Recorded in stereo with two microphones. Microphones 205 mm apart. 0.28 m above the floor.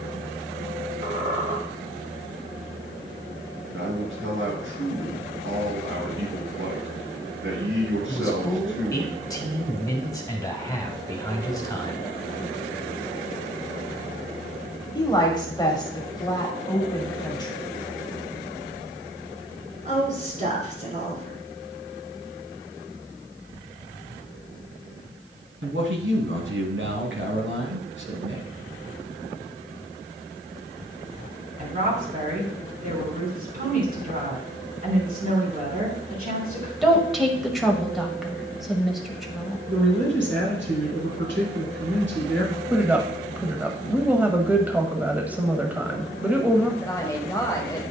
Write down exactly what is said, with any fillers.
And I will tell out truly to all our evil plight, that ye yourselves too... eighteen minutes and a half behind his time. He likes best the flat, open country. Oh, stuff, said Oliver. And what are you going to do now, Caroline? Said Nick. At Roxbury, there were Ruth's ponies to drive, and in snowy weather, a chance to... Don't take the trouble, Doctor, said Mister Travilla. The religious attitude of a particular community there... Put it up, put it up. We will have a good talk about it some other time, but it will not... That I may die,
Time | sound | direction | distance
1.0 | a squeak | 65° right (ahead or behind) | 4 m
3.7 | a man speaking | 70° right (ahead or behind) | 4 m
8.1 | a man speaking | 15° left (ahead or behind) | 1.6 m
14.9 | a woman speaking | 20° left (ahead or behind) | 1.6 m
19.9 | a woman speaking | 35° right (ahead or behind) | 3.5 m
25.6 | a man speaking | 65° right (ahead or behind) | 2 m
31.6 | a woman speaking | 45° right (ahead or behind) | 3 m
36.8 | a woman speaking | centre (ahead or behind) | 1.3 m
39.7 | a woman speaking | 60° right (ahead or behind) | 3.5 m
42.7 | a woman speaking | 5° right (ahead or behind) | 1.1 m
46.8 | a woman speaking | 15° left (ahead or behind) | 1.3 m